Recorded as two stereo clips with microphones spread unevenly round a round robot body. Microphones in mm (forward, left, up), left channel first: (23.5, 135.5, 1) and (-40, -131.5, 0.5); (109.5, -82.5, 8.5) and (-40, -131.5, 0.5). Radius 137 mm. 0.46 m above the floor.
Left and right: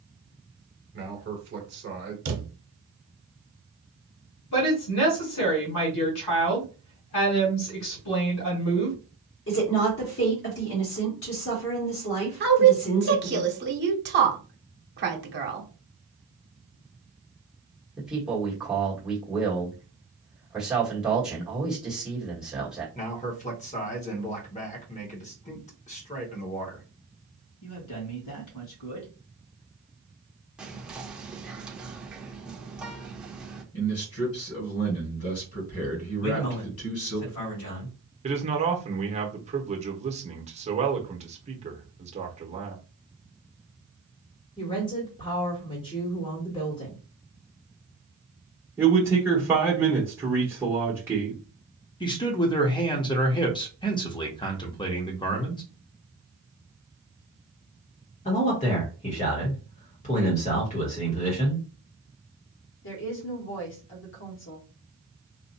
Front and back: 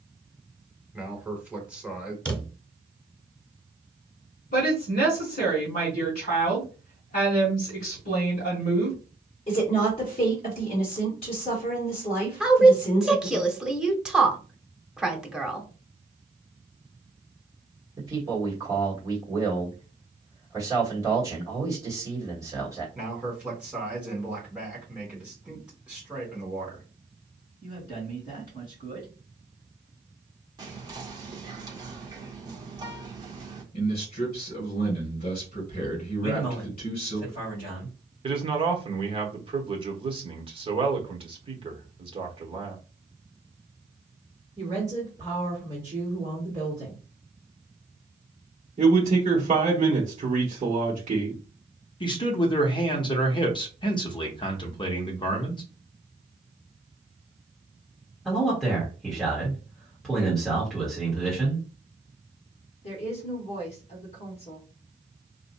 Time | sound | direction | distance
0.9 | a man speaking | 85° right | 1.5 m
2.2 | a drawer | 65° right | 1.1 m
4.5 | a woman speaking | 65° left | 1.5 m
9.5 | a woman speaking | 60° left | 1.4 m
12.4 | a woman speaking | 80° right | 1.2 m
18.0 | a man speaking | 175° left | 1.4 m
22.9 | a man speaking | 125° left | 1.1 m
27.6 | a man speaking | 95° left | 3 m
30.6 | whispering | 175° left | 0.7 m
33.7 | a man speaking | 45° left | 2.5 m
36.2 | a man speaking | 70° left | 2.5 m
38.2 | a man speaking | 150° right | 1.0 m
44.6 | a woman speaking | 140° left | 1.7 m
48.8 | a man speaking | straight behind | 1.0 m
52.0 | a man speaking | 25° left | 0.7 m
58.2 | a man speaking | 110° left | 1.4 m
62.8 | a woman speaking | 60° left | 1.2 m